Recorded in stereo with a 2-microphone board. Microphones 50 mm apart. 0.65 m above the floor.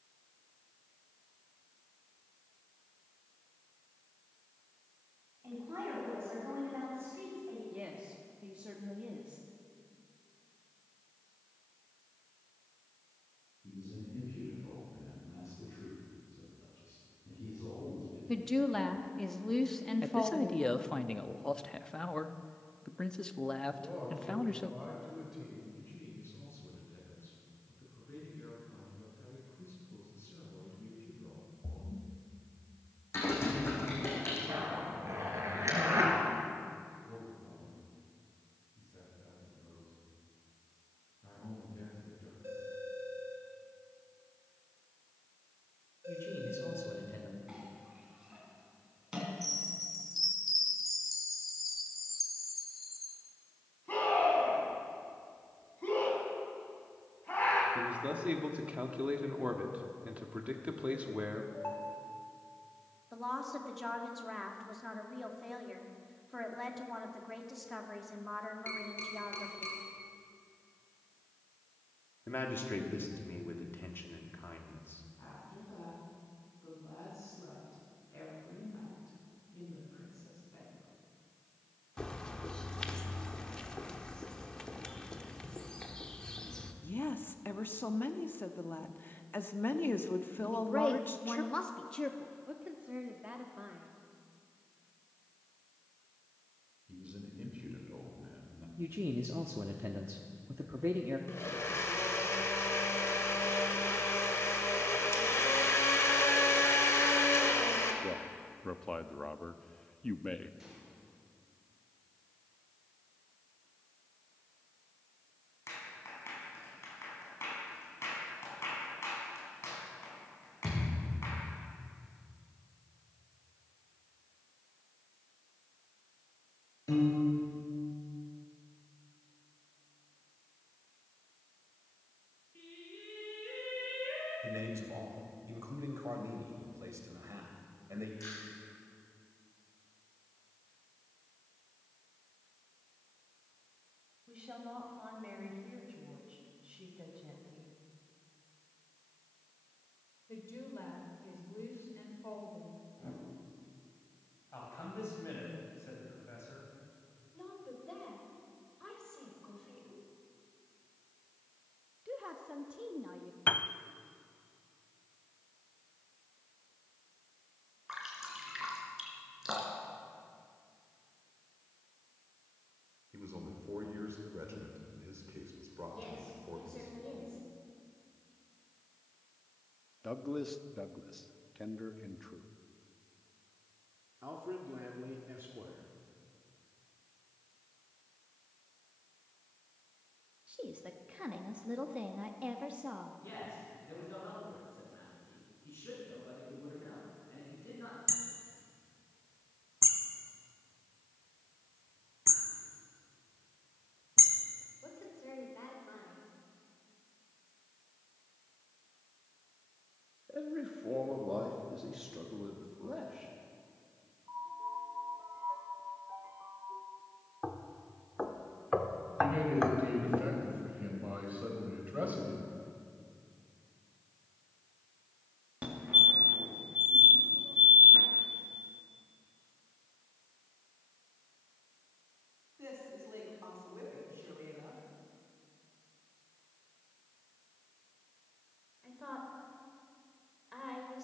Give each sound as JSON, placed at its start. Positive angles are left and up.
{"t": 5.4, "sound": "a woman speaking", "side_deg": -50, "distance_m": 4.5}
{"t": 7.7, "sound": "a woman speaking", "side_deg": -25, "distance_m": 1.3}
{"t": 13.6, "sound": "a man speaking", "side_deg": 80, "distance_m": 6.0}
{"t": 18.3, "sound": "a woman speaking", "side_deg": 10, "distance_m": 1.0}
{"t": 20.0, "sound": "a man speaking", "side_deg": 15, "distance_m": 0.6}
{"t": 23.7, "sound": "a man speaking", "side_deg": -10, "distance_m": 3.0}
{"t": 25.7, "sound": "a man speaking", "side_deg": 50, "distance_m": 6.0}
{"t": 31.6, "sound": "a splash", "side_deg": 90, "distance_m": 1.5}
{"t": 33.1, "sound": "typing on a keyboard", "side_deg": 55, "distance_m": 5.0}
{"t": 34.5, "sound": "a zipper", "side_deg": -80, "distance_m": 4.0}
{"t": 37.0, "sound": "a man speaking", "side_deg": 80, "distance_m": 8.0}
{"t": 42.4, "sound": "a phone ringing", "side_deg": -55, "distance_m": 4.0}
{"t": 46.1, "sound": "a man speaking", "side_deg": 55, "distance_m": 2.5}
{"t": 47.5, "sound": "a clink", "side_deg": -15, "distance_m": 5.0}
{"t": 49.4, "sound": "a chime", "side_deg": 5, "distance_m": 2.0}
{"t": 53.9, "sound": "a scream", "side_deg": 40, "distance_m": 5.0}
{"t": 57.8, "sound": "a man speaking", "side_deg": -25, "distance_m": 1.4}
{"t": 61.5, "sound": "a ringtone", "side_deg": 45, "distance_m": 3.0}
{"t": 63.1, "sound": "a woman speaking", "side_deg": 0, "distance_m": 1.5}
{"t": 68.7, "sound": "tapping", "side_deg": 40, "distance_m": 5.5}
{"t": 72.3, "sound": "a man speaking", "side_deg": 45, "distance_m": 1.6}
{"t": 75.2, "sound": "a woman speaking", "side_deg": 85, "distance_m": 7.0}
{"t": 82.0, "sound": "a bird", "side_deg": 15, "distance_m": 1.0}
{"t": 86.8, "sound": "a woman speaking", "side_deg": 45, "distance_m": 0.8}
{"t": 90.4, "sound": "a woman speaking", "side_deg": 20, "distance_m": 0.7}
{"t": 92.5, "sound": "a woman speaking", "side_deg": -30, "distance_m": 0.9}
{"t": 96.9, "sound": "a man speaking", "side_deg": -25, "distance_m": 3.0}
{"t": 98.8, "sound": "a man speaking", "side_deg": -50, "distance_m": 0.8}
{"t": 101.3, "sound": "a blender", "side_deg": 60, "distance_m": 1.8}
{"t": 108.0, "sound": "a man speaking", "side_deg": 20, "distance_m": 0.5}
{"t": 110.6, "sound": "a microwave", "side_deg": -10, "distance_m": 7.0}
{"t": 115.7, "sound": "a clap", "side_deg": 55, "distance_m": 4.0}
{"t": 120.6, "sound": "a thud", "side_deg": 0, "distance_m": 5.0}
{"t": 126.9, "sound": "a piano", "side_deg": 90, "distance_m": 4.5}
{"t": 132.6, "sound": "singing", "side_deg": 35, "distance_m": 5.5}
{"t": 134.4, "sound": "a man speaking", "side_deg": -75, "distance_m": 2.5}
{"t": 138.2, "sound": "chewing", "side_deg": 85, "distance_m": 7.5}
{"t": 144.3, "sound": "a woman speaking", "side_deg": -20, "distance_m": 3.0}
{"t": 150.3, "sound": "a woman speaking", "side_deg": 60, "distance_m": 2.5}
{"t": 153.0, "sound": "a whoosh", "side_deg": 50, "distance_m": 2.5}
{"t": 154.5, "sound": "a man speaking", "side_deg": 55, "distance_m": 4.5}
{"t": 157.3, "sound": "a woman speaking", "side_deg": 10, "distance_m": 3.5}
{"t": 162.1, "sound": "a woman speaking", "side_deg": -20, "distance_m": 0.8}
{"t": 163.5, "sound": "a piano", "side_deg": 35, "distance_m": 0.5}
{"t": 167.9, "sound": "dripping", "side_deg": -15, "distance_m": 3.0}
{"t": 173.1, "sound": "a man speaking", "side_deg": -65, "distance_m": 2.5}
{"t": 175.9, "sound": "a woman speaking", "side_deg": 15, "distance_m": 3.0}
{"t": 180.0, "sound": "a man speaking", "side_deg": 5, "distance_m": 0.7}
{"t": 184.2, "sound": "a man speaking", "side_deg": -50, "distance_m": 1.3}
{"t": 190.5, "sound": "a woman speaking", "side_deg": -25, "distance_m": 0.7}
{"t": 193.2, "sound": "a man speaking", "side_deg": 55, "distance_m": 6.5}
{"t": 198.1, "sound": "hammering", "side_deg": -75, "distance_m": 1.4}
{"t": 204.8, "sound": "a woman speaking", "side_deg": 70, "distance_m": 2.5}
{"t": 210.3, "sound": "a man speaking", "side_deg": -10, "distance_m": 1.3}
{"t": 214.3, "sound": "a piano", "side_deg": -55, "distance_m": 1.0}
{"t": 217.4, "sound": "knocking", "side_deg": 10, "distance_m": 1.1}
{"t": 219.2, "sound": "a man speaking", "side_deg": -30, "distance_m": 3.5}
{"t": 225.6, "sound": "a fire alarm", "side_deg": -25, "distance_m": 2.0}
{"t": 232.6, "sound": "a woman speaking", "side_deg": -55, "distance_m": 4.5}
{"t": 238.8, "sound": "a woman speaking", "side_deg": -5, "distance_m": 3.0}